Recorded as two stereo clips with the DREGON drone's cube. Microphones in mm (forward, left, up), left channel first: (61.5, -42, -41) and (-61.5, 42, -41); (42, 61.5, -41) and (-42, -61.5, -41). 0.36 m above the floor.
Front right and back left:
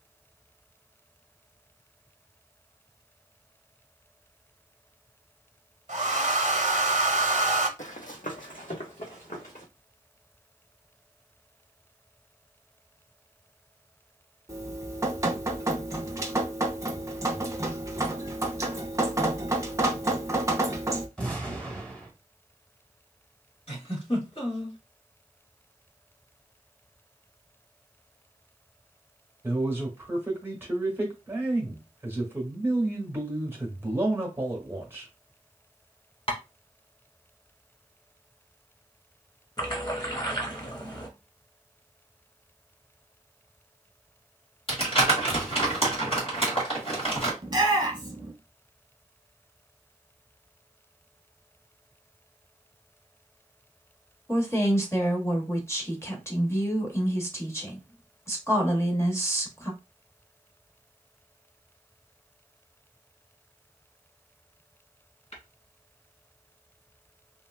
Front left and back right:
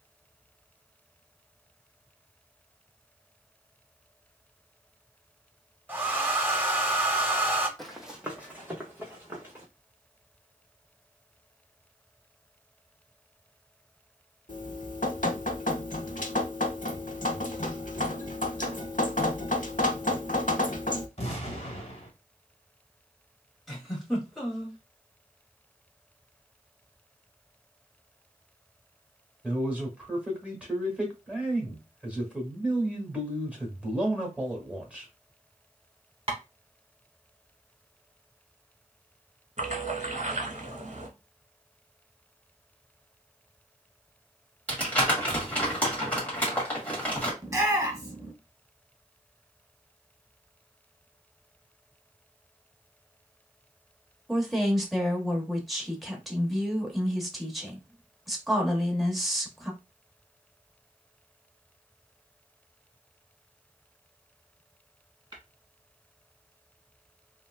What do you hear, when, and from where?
5.9 s a hair dryer: 160° left, 0.7 m
7.8 s running footsteps: 35° right, 0.7 m; by 9.7 s 55° right, 1.9 m
14.5 s dripping: 80° left, 0.5 m
21.2 s an explosion: 45° left, 1.4 m
23.7 s a giggle: 35° right, 1.5 m
29.4 s a man speaking: 175° left, 1.1 m
36.3 s tapping: 80° right, 0.8 m
39.6 s a splash: 95° right, 0.9 m
44.7 s crumpling: 20° right, 1.7 m
47.4 s a shout: straight behind, 1.3 m
54.3 s a woman speaking: 35° right, 0.8 m
65.3 s tapping: 70° right, 1.3 m